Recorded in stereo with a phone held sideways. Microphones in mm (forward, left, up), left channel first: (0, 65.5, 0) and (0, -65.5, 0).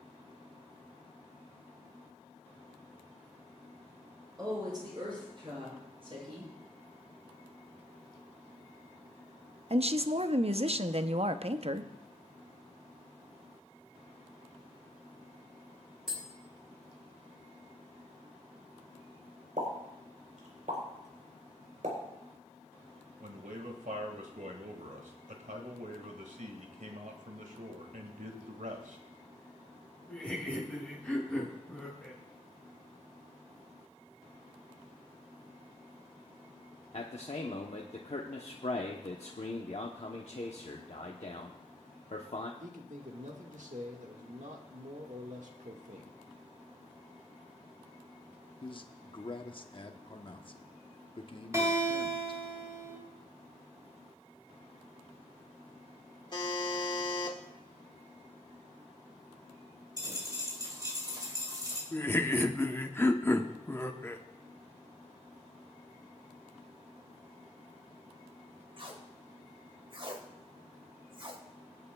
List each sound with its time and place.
4.4 s a woman speaking: 35° right (ahead or behind), 6 m; by 6.5 s 50° right (ahead or behind), 6.5 m
9.7 s a woman speaking: 50° right (ahead or behind), 0.6 m
16.1 s tapping: 5° right (ahead or behind), 3 m
19.6 s a pop: 70° right (ahead or behind), 3.5 m
23.2 s a man speaking: 80° right, 1.7 m
30.1 s laughter: 10° left (ahead or behind), 5 m
36.9 s a man speaking: 60° left (ahead or behind), 0.8 m
42.6 s a man speaking: 75° right (ahead or behind), 1.5 m
48.6 s a man speaking: 40° left (ahead or behind), 0.9 m
51.5 s a guitar: 25° right (ahead or behind), 3 m
56.3 s a buzzer: 35° left (ahead or behind), 1.5 m
60.0 s a dropped coin: 30° right (ahead or behind), 3.5 m
61.9 s laughter: 20° left (ahead or behind), 0.8 m
68.8 s tape being pulled: 45° right (ahead or behind), 1.4 m